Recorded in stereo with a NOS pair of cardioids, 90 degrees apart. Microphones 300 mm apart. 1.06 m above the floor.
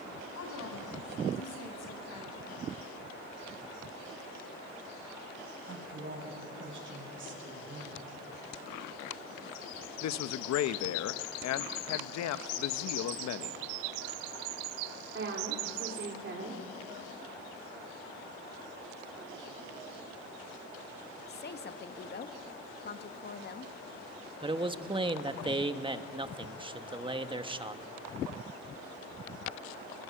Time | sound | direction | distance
0.3 | a woman speaking | 60° left | 6.5 m
5.7 | a woman speaking | 40° right | 6.5 m
10.0 | a man speaking | 65° left | 1.0 m
15.2 | a woman speaking | 40° right | 3 m
21.3 | a woman speaking | 35° left | 1.7 m
24.4 | a man speaking | 15° right | 1.4 m